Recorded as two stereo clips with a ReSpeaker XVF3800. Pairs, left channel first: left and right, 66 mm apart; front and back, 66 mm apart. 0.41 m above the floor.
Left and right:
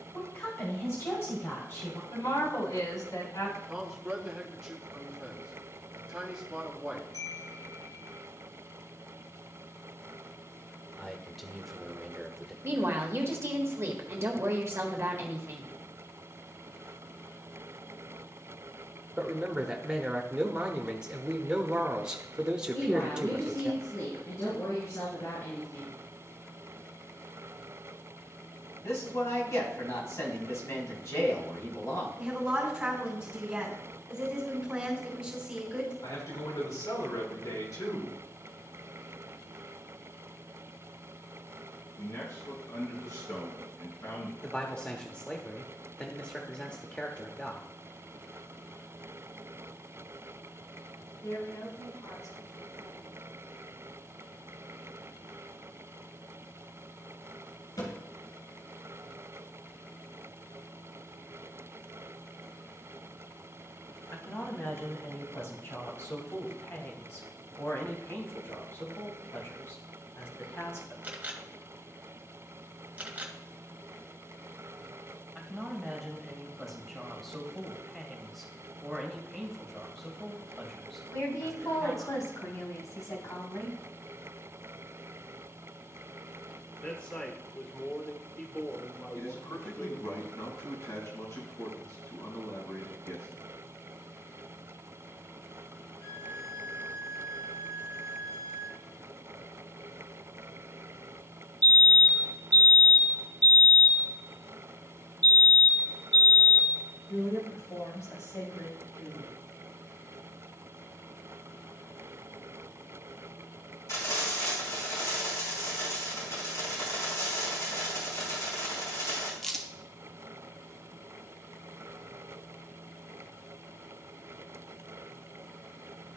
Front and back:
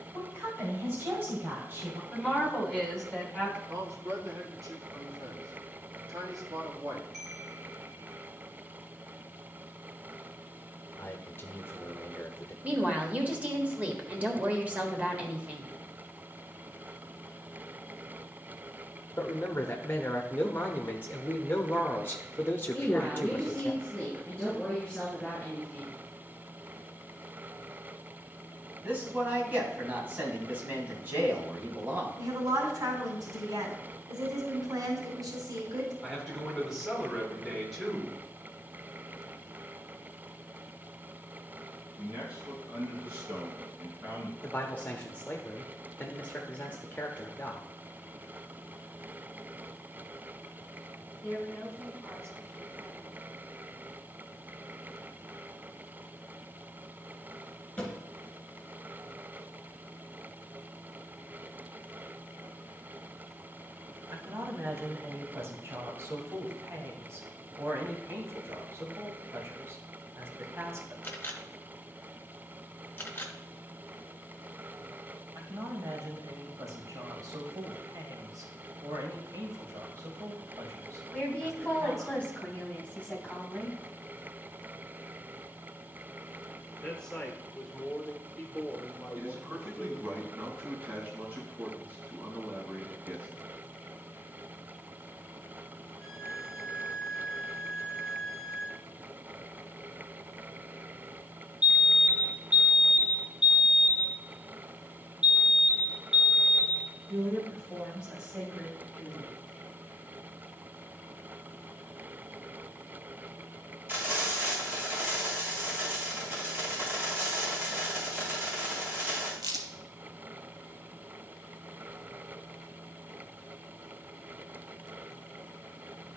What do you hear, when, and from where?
0.1 s a woman speaking: 130° left, 2.5 m
2.1 s a woman speaking: 85° left, 3.5 m
3.7 s a man speaking: 175° right, 2.5 m
7.1 s a chime: 90° left, 3.5 m
11.0 s a man speaking: straight ahead, 1.1 m
12.6 s a woman speaking: 120° right, 1.5 m
19.2 s a man speaking: 20° right, 0.9 m
22.7 s a woman speaking: 75° left, 5 m
28.8 s a man speaking: 120° left, 3 m
32.2 s a woman speaking: 160° right, 2.5 m
36.0 s a man speaking: 90° left, 4.5 m
42.0 s a man speaking: 120° left, 3.5 m
44.4 s a man speaking: 35° left, 0.9 m
51.2 s a woman speaking: 80° left, 5 m
57.8 s a thud: 75° left, 3 m
64.1 s a woman speaking: 135° left, 2 m
71.0 s a camera shutter: 40° right, 1.4 m
75.3 s a woman speaking: 175° left, 2.5 m
81.1 s a woman speaking: 75° left, 3 m
86.8 s a man speaking: 60° left, 0.8 m
89.1 s a man speaking: 120° left, 5 m
96.0 s a violin: 90° left, 5 m
101.6 s a fire alarm: 120° left, 1.9 m
107.1 s a woman speaking: 100° left, 5 m
113.9 s frying: 120° left, 4 m
119.4 s a crack: 170° left, 1.8 m